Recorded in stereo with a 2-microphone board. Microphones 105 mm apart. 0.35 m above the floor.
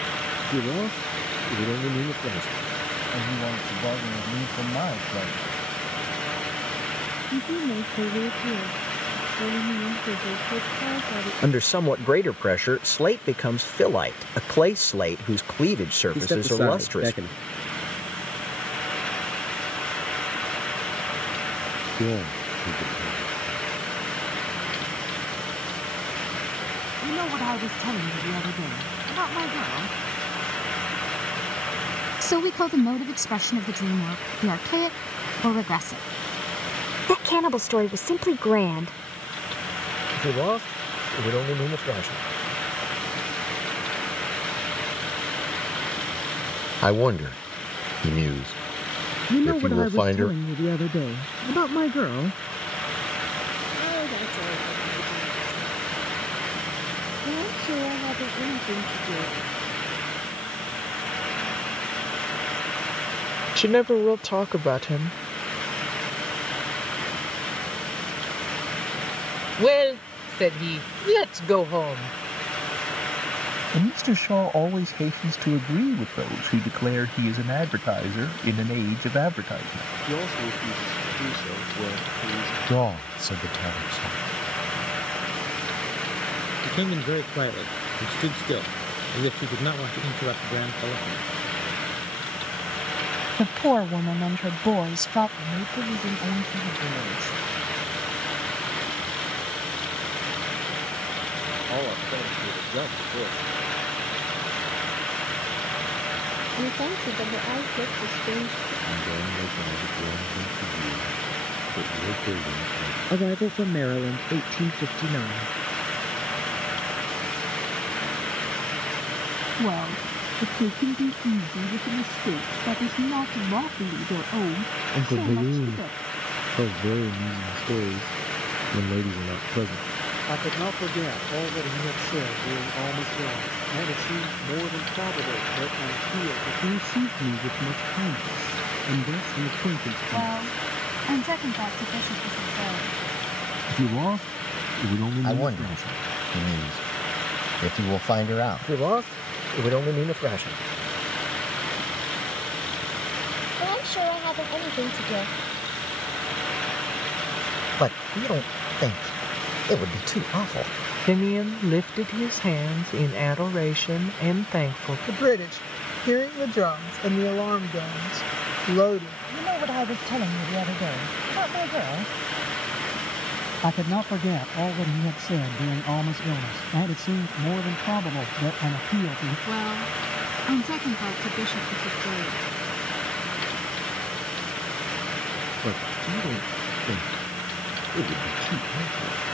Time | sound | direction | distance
0.4 | a man speaking | 25° left (ahead or behind) | ?
3.1 | a man speaking | 50° left (ahead or behind) | ?
7.3 | a woman speaking | 65° left (ahead or behind) | ?
11.4 | a man speaking | 20° left (ahead or behind) | ?
16.1 | a man speaking | 20° right (ahead or behind) | ?
22.0 | a man speaking | 30° left (ahead or behind) | ?
27.0 | a woman speaking | 20° right (ahead or behind) | ?
32.2 | a woman speaking | 35° left (ahead or behind) | ?
37.1 | a woman speaking | 20° left (ahead or behind) | ?
40.2 | a man speaking | 25° left (ahead or behind) | ?
46.8 | a man speaking | 10° left (ahead or behind) | ?
49.3 | a woman speaking | 40° left (ahead or behind) | ?
53.8 | a woman speaking | 60° left (ahead or behind) | ?
57.2 | a woman speaking | 50° right (ahead or behind) | ?
63.6 | a woman speaking | 5° right (ahead or behind) | ?
69.6 | a woman speaking | 5° right (ahead or behind) | ?
73.7 | a man speaking | 30° right (ahead or behind) | ?
80.0 | a man speaking | 30° left (ahead or behind) | ?
82.7 | a man speaking | 50° left (ahead or behind) | ?
86.7 | a man speaking | 55° left (ahead or behind) | ?
93.4 | a woman speaking | 5° left (ahead or behind) | ?
95.4 | a woman speaking | 25° right (ahead or behind) | ?
101.7 | a man speaking | 80° right | ?
106.6 | a woman speaking | 80° right | ?
108.8 | a man speaking | 80° right | ?
113.1 | a woman speaking | 10° left (ahead or behind) | ?
119.6 | a woman speaking | 45° right (ahead or behind) | ?
124.9 | a man speaking | 55° right (ahead or behind) | ?
130.3 | a man speaking | 25° left (ahead or behind) | ?
136.6 | a man speaking | 70° right (ahead or behind) | ?
140.1 | a woman speaking | 25° right (ahead or behind) | ?
143.7 | a man speaking | 35° right (ahead or behind) | ?
145.2 | a man speaking | 40° left (ahead or behind) | ?
148.6 | a man speaking | 20° right (ahead or behind) | ?
153.6 | a woman speaking | 55° left (ahead or behind) | ?
157.8 | a man speaking | 40° left (ahead or behind) | ?
161.1 | a woman speaking | 15° left (ahead or behind) | ?
165.1 | a woman speaking | 40° left (ahead or behind) | ?
169.3 | a woman speaking | 50° right (ahead or behind) | ?
173.6 | a man speaking | 40° left (ahead or behind) | ?
179.5 | a woman speaking | 10° left (ahead or behind) | ?
185.6 | a man speaking | 55° right (ahead or behind) | ?